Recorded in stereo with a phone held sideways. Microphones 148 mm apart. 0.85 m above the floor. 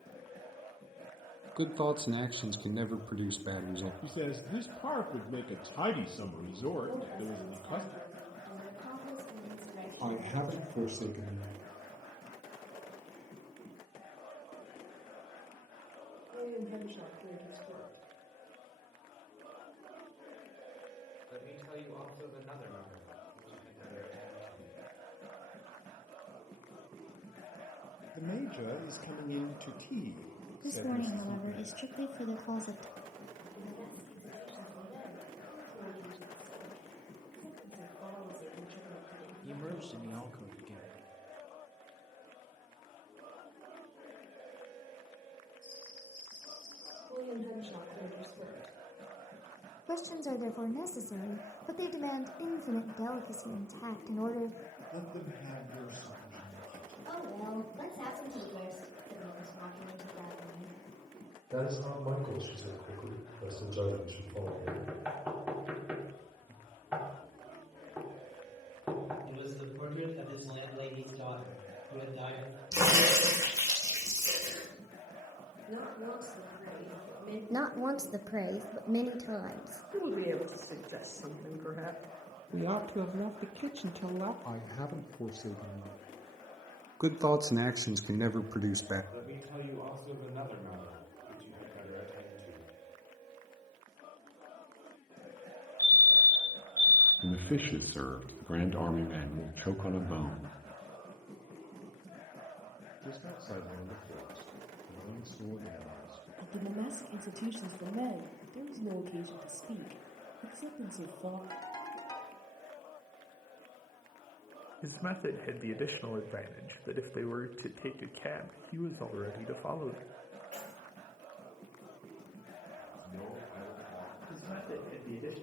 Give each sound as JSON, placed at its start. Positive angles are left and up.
{"t": 1.6, "sound": "a man speaking", "side_deg": -35, "distance_m": 0.6}
{"t": 4.0, "sound": "a man speaking", "side_deg": 35, "distance_m": 0.7}
{"t": 6.8, "sound": "a woman speaking", "side_deg": -60, "distance_m": 4.5}
{"t": 10.0, "sound": "a man speaking", "side_deg": -55, "distance_m": 1.1}
{"t": 16.3, "sound": "a woman speaking", "side_deg": -65, "distance_m": 2.5}
{"t": 21.3, "sound": "a man speaking", "side_deg": 10, "distance_m": 3.5}
{"t": 28.1, "sound": "a man speaking", "side_deg": 65, "distance_m": 0.8}
{"t": 30.6, "sound": "a woman speaking", "side_deg": 55, "distance_m": 0.7}
{"t": 33.4, "sound": "a woman speaking", "side_deg": 10, "distance_m": 3.0}
{"t": 39.4, "sound": "a man speaking", "side_deg": 5, "distance_m": 1.0}
{"t": 45.6, "sound": "a bell", "side_deg": -15, "distance_m": 6.0}
{"t": 47.1, "sound": "a woman speaking", "side_deg": -45, "distance_m": 2.5}
{"t": 49.9, "sound": "a woman speaking", "side_deg": 20, "distance_m": 0.6}
{"t": 54.9, "sound": "a man speaking", "side_deg": 60, "distance_m": 1.9}
{"t": 57.0, "sound": "a woman speaking", "side_deg": 35, "distance_m": 4.0}
{"t": 61.5, "sound": "a man speaking", "side_deg": -30, "distance_m": 4.0}
{"t": 64.5, "sound": "knocking", "side_deg": -10, "distance_m": 1.3}
{"t": 69.3, "sound": "a man speaking", "side_deg": -60, "distance_m": 5.5}
{"t": 72.7, "sound": "a crack", "side_deg": -25, "distance_m": 3.0}
{"t": 75.7, "sound": "a woman speaking", "side_deg": -75, "distance_m": 3.0}
{"t": 77.5, "sound": "a woman speaking", "side_deg": -25, "distance_m": 0.6}
{"t": 79.9, "sound": "a woman speaking", "side_deg": -20, "distance_m": 1.4}
{"t": 82.5, "sound": "a woman speaking", "side_deg": -45, "distance_m": 0.6}
{"t": 84.4, "sound": "a man speaking", "side_deg": 25, "distance_m": 0.6}
{"t": 87.0, "sound": "a man speaking", "side_deg": -25, "distance_m": 0.5}
{"t": 89.1, "sound": "a man speaking", "side_deg": -55, "distance_m": 2.5}
{"t": 95.8, "sound": "a fire alarm", "side_deg": -15, "distance_m": 2.0}
{"t": 97.2, "sound": "a man speaking", "side_deg": 10, "distance_m": 0.8}
{"t": 103.0, "sound": "a man speaking", "side_deg": 25, "distance_m": 0.9}
{"t": 106.4, "sound": "a woman speaking", "side_deg": -55, "distance_m": 1.0}
{"t": 111.5, "sound": "a ringtone", "side_deg": 25, "distance_m": 1.4}
{"t": 114.8, "sound": "a man speaking", "side_deg": 15, "distance_m": 0.5}
{"t": 120.5, "sound": "keys jangling", "side_deg": -60, "distance_m": 6.0}
{"t": 122.8, "sound": "a man speaking", "side_deg": 55, "distance_m": 2.5}
{"t": 124.3, "sound": "a man speaking", "side_deg": 25, "distance_m": 1.6}